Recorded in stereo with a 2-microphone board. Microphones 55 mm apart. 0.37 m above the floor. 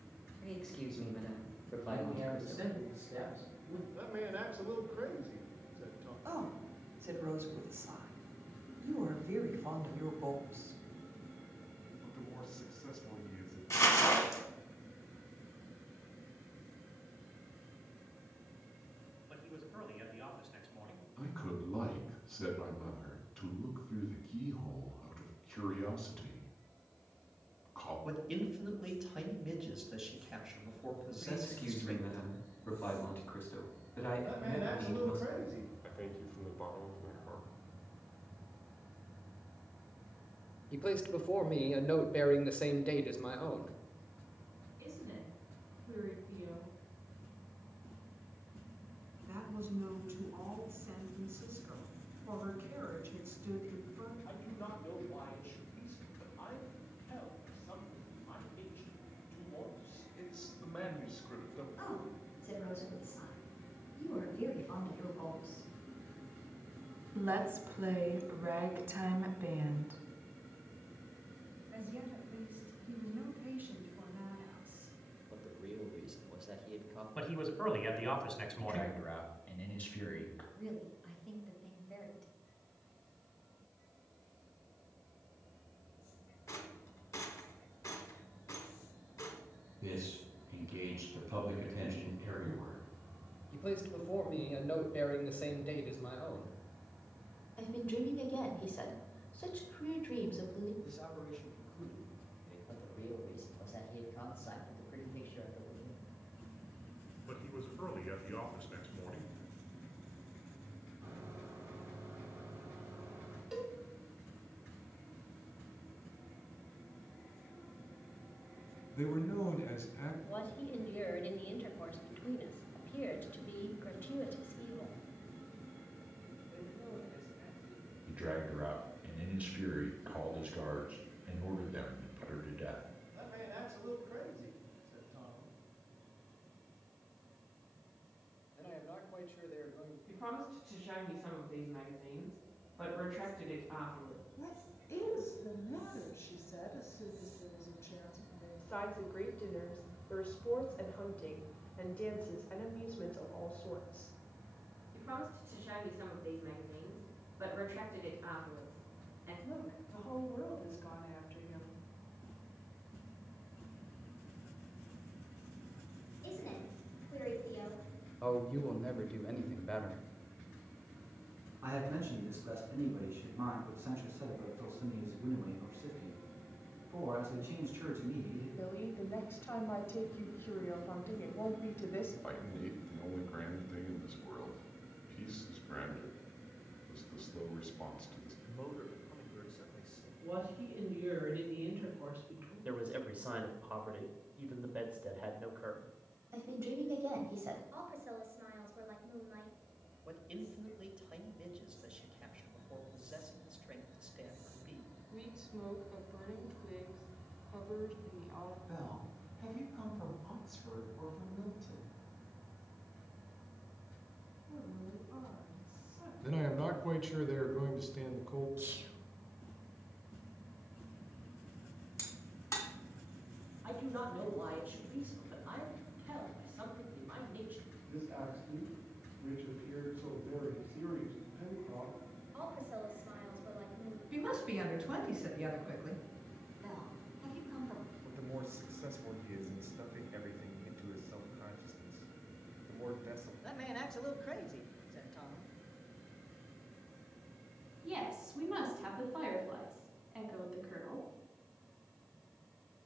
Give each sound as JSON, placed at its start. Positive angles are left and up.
{"t": 0.4, "sound": "a man speaking", "side_deg": 15, "distance_m": 1.2}
{"t": 1.8, "sound": "a man speaking", "side_deg": -55, "distance_m": 4.5}
{"t": 3.9, "sound": "a man speaking", "side_deg": -30, "distance_m": 1.0}
{"t": 6.2, "sound": "a woman speaking", "side_deg": -50, "distance_m": 1.5}
{"t": 12.0, "sound": "a man speaking", "side_deg": 20, "distance_m": 2.0}
{"t": 13.7, "sound": "crumpling", "side_deg": 70, "distance_m": 1.7}
{"t": 19.3, "sound": "a man speaking", "side_deg": -5, "distance_m": 2.5}
{"t": 21.2, "sound": "a man speaking", "side_deg": 15, "distance_m": 3.5}
{"t": 28.0, "sound": "a man speaking", "side_deg": -5, "distance_m": 2.0}
{"t": 31.2, "sound": "a man speaking", "side_deg": 45, "distance_m": 3.0}
{"t": 34.2, "sound": "a man speaking", "side_deg": -30, "distance_m": 2.0}
{"t": 35.8, "sound": "a man speaking", "side_deg": 25, "distance_m": 1.4}
{"t": 40.7, "sound": "a man speaking", "side_deg": 25, "distance_m": 0.8}
{"t": 44.8, "sound": "a woman speaking", "side_deg": -70, "distance_m": 4.5}
{"t": 49.2, "sound": "a woman speaking", "side_deg": -50, "distance_m": 1.8}
{"t": 54.2, "sound": "a man speaking", "side_deg": 50, "distance_m": 3.0}
{"t": 60.1, "sound": "a man speaking", "side_deg": 20, "distance_m": 1.2}
{"t": 61.8, "sound": "a woman speaking", "side_deg": 45, "distance_m": 4.0}
{"t": 67.2, "sound": "a woman speaking", "side_deg": -45, "distance_m": 1.2}
{"t": 71.7, "sound": "a woman speaking", "side_deg": -35, "distance_m": 2.0}
{"t": 75.3, "sound": "a man speaking", "side_deg": -10, "distance_m": 0.9}
{"t": 77.2, "sound": "a man speaking", "side_deg": 15, "distance_m": 1.4}
{"t": 78.6, "sound": "a man speaking", "side_deg": 35, "distance_m": 1.8}
{"t": 80.5, "sound": "a woman speaking", "side_deg": 10, "distance_m": 2.0}
{"t": 86.5, "sound": "a rattle", "side_deg": 75, "distance_m": 1.1}
{"t": 89.8, "sound": "a man speaking", "side_deg": -70, "distance_m": 4.0}
{"t": 93.5, "sound": "a man speaking", "side_deg": 35, "distance_m": 1.7}
{"t": 97.6, "sound": "a woman speaking", "side_deg": 35, "distance_m": 1.8}
{"t": 100.8, "sound": "a man speaking", "side_deg": 15, "distance_m": 2.0}
{"t": 102.7, "sound": "a man speaking", "side_deg": 55, "distance_m": 3.0}
{"t": 107.3, "sound": "a man speaking", "side_deg": 25, "distance_m": 1.6}
{"t": 111.0, "sound": "a microwave", "side_deg": -50, "distance_m": 3.0}
{"t": 113.5, "sound": "a cowbell", "side_deg": -5, "distance_m": 1.9}
{"t": 118.9, "sound": "a man speaking", "side_deg": 55, "distance_m": 1.8}
{"t": 120.2, "sound": "a woman speaking", "side_deg": 40, "distance_m": 1.3}
{"t": 126.5, "sound": "a man speaking", "side_deg": -5, "distance_m": 1.9}
{"t": 128.1, "sound": "a man speaking", "side_deg": -25, "distance_m": 1.0}
{"t": 133.1, "sound": "a man speaking", "side_deg": -60, "distance_m": 3.0}
{"t": 138.6, "sound": "a man speaking", "side_deg": 40, "distance_m": 1.3}
{"t": 140.1, "sound": "a woman speaking", "side_deg": 5, "distance_m": 2.5}
{"t": 144.4, "sound": "a woman speaking", "side_deg": 55, "distance_m": 2.5}
{"t": 148.6, "sound": "a woman speaking", "side_deg": 25, "distance_m": 1.3}
{"t": 154.9, "sound": "a woman speaking", "side_deg": -45, "distance_m": 4.5}
{"t": 159.4, "sound": "a woman speaking", "side_deg": 50, "distance_m": 3.0}
{"t": 166.2, "sound": "a woman speaking", "side_deg": 65, "distance_m": 2.0}
{"t": 168.2, "sound": "a man speaking", "side_deg": 15, "distance_m": 0.9}
{"t": 171.6, "sound": "a man speaking", "side_deg": -50, "distance_m": 3.5}
{"t": 178.6, "sound": "a woman speaking", "side_deg": 50, "distance_m": 1.3}
{"t": 182.2, "sound": "a man speaking", "side_deg": 25, "distance_m": 1.7}
{"t": 188.4, "sound": "a man speaking", "side_deg": 20, "distance_m": 1.5}
{"t": 190.2, "sound": "a woman speaking", "side_deg": -35, "distance_m": 4.0}
{"t": 192.7, "sound": "a man speaking", "side_deg": -25, "distance_m": 1.5}
{"t": 196.3, "sound": "a woman speaking", "side_deg": -50, "distance_m": 2.0}
{"t": 197.7, "sound": "a woman speaking", "side_deg": -45, "distance_m": 1.6}
{"t": 200.1, "sound": "a man speaking", "side_deg": -15, "distance_m": 1.4}
{"t": 205.1, "sound": "a woman speaking", "side_deg": -15, "distance_m": 1.3}
{"t": 208.7, "sound": "a woman speaking", "side_deg": 5, "distance_m": 2.5}
{"t": 214.5, "sound": "a woman speaking", "side_deg": -20, "distance_m": 3.5}
{"t": 216.2, "sound": "a man speaking", "side_deg": -5, "distance_m": 1.0}
{"t": 218.6, "sound": "whispering", "side_deg": -45, "distance_m": 1.4}
{"t": 222.0, "sound": "a crack", "side_deg": 70, "distance_m": 1.9}
{"t": 223.6, "sound": "a man speaking", "side_deg": -30, "distance_m": 3.5}
{"t": 227.9, "sound": "a man speaking", "side_deg": -35, "distance_m": 2.5}
{"t": 232.3, "sound": "a woman speaking", "side_deg": -30, "distance_m": 1.6}
{"t": 234.1, "sound": "a woman speaking", "side_deg": -15, "distance_m": 2.5}
{"t": 236.6, "sound": "a woman speaking", "side_deg": -10, "distance_m": 1.5}
{"t": 238.0, "sound": "a man speaking", "side_deg": -50, "distance_m": 1.4}
{"t": 243.4, "sound": "a man speaking", "side_deg": 15, "distance_m": 0.8}
{"t": 247.8, "sound": "a woman speaking", "side_deg": -15, "distance_m": 3.5}